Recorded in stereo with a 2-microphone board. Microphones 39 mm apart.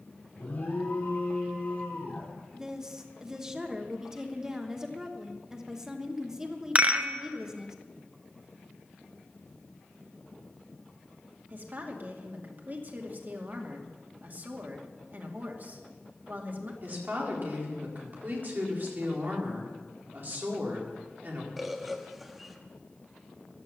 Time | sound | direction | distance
0.4 | an alarm | 45° left (ahead or behind) | 5.5 m
2.5 | a woman speaking | 15° right (ahead or behind) | 1.3 m
6.8 | a rattle | 30° right (ahead or behind) | 0.9 m
11.5 | a woman speaking | 50° right (ahead or behind) | 2.5 m
16.8 | a woman speaking | 50° right (ahead or behind) | 4 m
21.6 | a bird | 5° right (ahead or behind) | 1.2 m